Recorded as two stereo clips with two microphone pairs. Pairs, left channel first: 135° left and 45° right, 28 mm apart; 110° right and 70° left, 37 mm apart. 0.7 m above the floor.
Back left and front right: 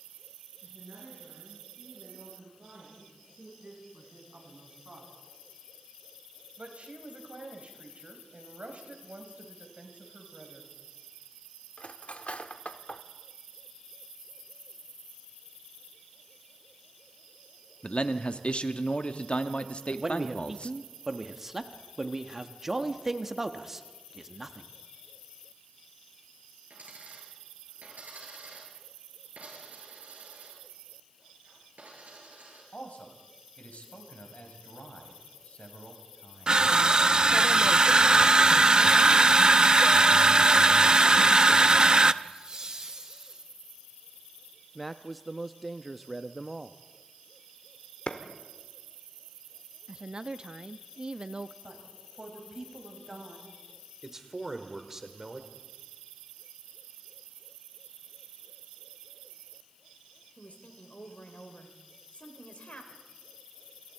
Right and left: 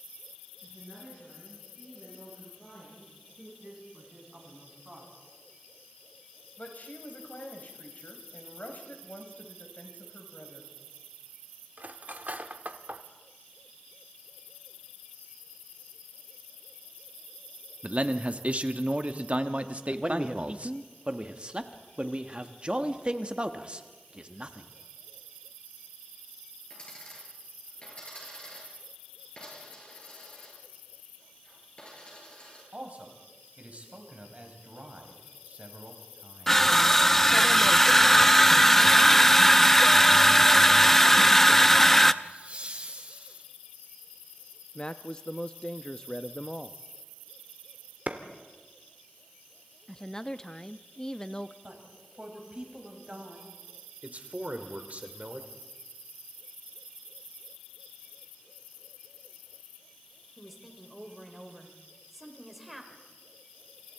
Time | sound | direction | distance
0.6 | a woman speaking | 30° right | 9.5 m
3.6 | a man speaking | straight ahead | 6.5 m
6.6 | a woman speaking | 75° right | 4 m
11.8 | cutlery clinking | 110° left | 1.0 m
17.8 | a man speaking | 115° left | 1.1 m
19.9 | a man speaking | 25° left | 1.2 m
26.7 | a dropped coin | 50° right | 6.5 m
32.7 | a man speaking | 115° left | 3.5 m
36.5 | crushing | 50° right | 0.5 m
42.2 | laughter | 15° left | 3.5 m
44.8 | a man speaking | 135° right | 0.6 m
48.1 | a clap | 110° left | 1.6 m
49.9 | a woman speaking | 60° right | 0.7 m
51.6 | a woman speaking | 15° left | 4.5 m
54.0 | a man speaking | 30° left | 2 m
60.4 | a woman speaking | 160° left | 2.5 m